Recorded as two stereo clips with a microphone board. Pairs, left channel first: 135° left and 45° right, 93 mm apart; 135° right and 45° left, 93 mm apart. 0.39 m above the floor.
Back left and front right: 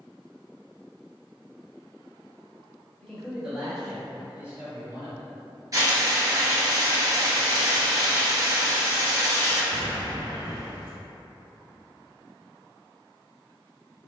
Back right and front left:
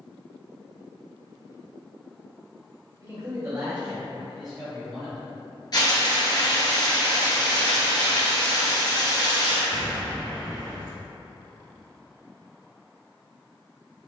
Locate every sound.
3.0 s a man speaking: 55° left, 1.3 m; by 5.3 s 65° right, 1.5 m
5.7 s frying: 95° right, 0.9 m
9.7 s an explosion: 85° right, 1.5 m